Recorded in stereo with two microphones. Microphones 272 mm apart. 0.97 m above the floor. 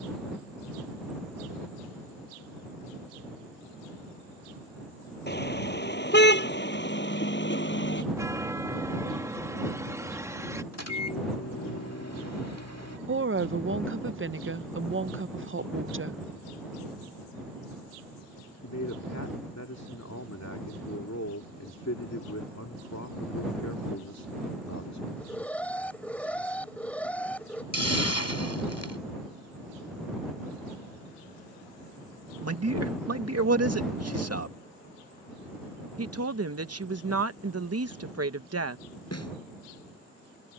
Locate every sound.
5.3 s a car horn: 40° left (ahead or behind)
8.1 s a chime: 10° right (ahead or behind)
10.7 s a microwave: 65° left (ahead or behind)
13.1 s a woman speaking: 45° right (ahead or behind)
18.6 s a man speaking: 75° left (ahead or behind)
25.2 s an alarm: 5° left (ahead or behind)
27.7 s a hiss: 65° left (ahead or behind)
32.4 s a man speaking: 65° right (ahead or behind)
36.0 s a woman speaking: 60° right (ahead or behind)
39.1 s a snare drum: 65° left (ahead or behind)